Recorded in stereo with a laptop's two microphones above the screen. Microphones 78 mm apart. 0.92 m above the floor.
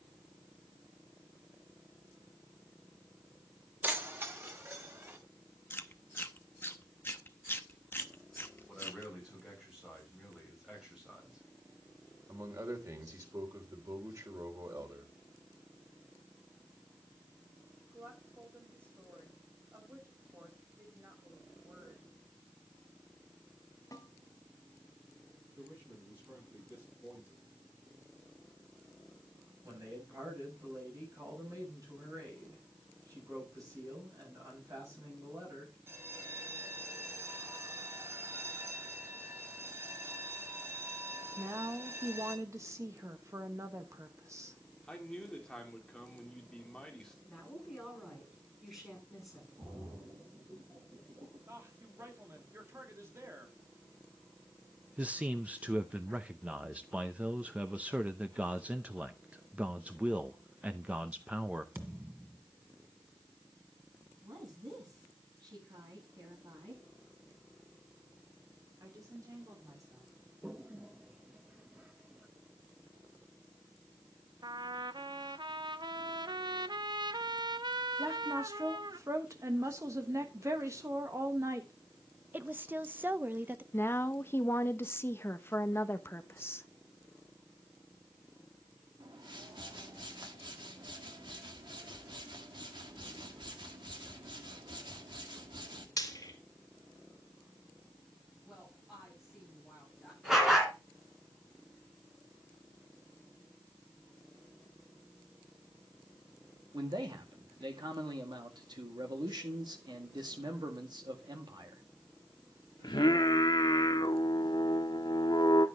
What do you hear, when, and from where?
3.8 s keys jangling: 20° right (ahead or behind), 0.9 m; by 5.2 s 35° right (ahead or behind), 3 m
5.7 s chewing: 25° left (ahead or behind), 0.7 m
8.7 s a man speaking: 10° right (ahead or behind), 6 m
12.3 s a man speaking: 45° right (ahead or behind), 3 m
17.9 s a woman speaking: 35° right (ahead or behind), 4.5 m
23.9 s a snare drum: 45° left (ahead or behind), 2.5 m
25.6 s a man speaking: 30° right (ahead or behind), 6 m
29.6 s a man speaking: 45° right (ahead or behind), 7.5 m
35.9 s a bell: 35° right (ahead or behind), 1.5 m
41.4 s a woman speaking: 40° right (ahead or behind), 1.3 m
44.9 s a man speaking: 10° left (ahead or behind), 2 m
47.3 s a woman speaking: 5° right (ahead or behind), 9 m
49.6 s a splash: 40° right (ahead or behind), 6.5 m
51.5 s a man speaking: 35° right (ahead or behind), 2 m
55.0 s a man speaking: 15° right (ahead or behind), 0.7 m
61.8 s a thud: 25° right (ahead or behind), 1.6 m
64.2 s a woman speaking: 60° right (ahead or behind), 8.5 m
68.8 s a woman speaking: 50° right (ahead or behind), 2.5 m
70.4 s a toilet flushing: 15° right (ahead or behind), 1.1 m
74.4 s a trumpet: 65° right (ahead or behind), 0.6 m
78.0 s a woman speaking: 40° right (ahead or behind), 1.4 m
82.3 s a woman speaking: 25° right (ahead or behind), 0.6 m
83.7 s a woman speaking: 30° left (ahead or behind), 0.7 m
89.0 s a whoosh: 75° right (ahead or behind), 1.7 m
96.0 s frying: 50° left (ahead or behind), 2 m
98.4 s a woman speaking: 10° right (ahead or behind), 7 m
100.3 s a dog barking: 5° right (ahead or behind), 3 m
106.7 s a man speaking: 65° right (ahead or behind), 2 m
112.8 s singing: 70° left (ahead or behind), 0.8 m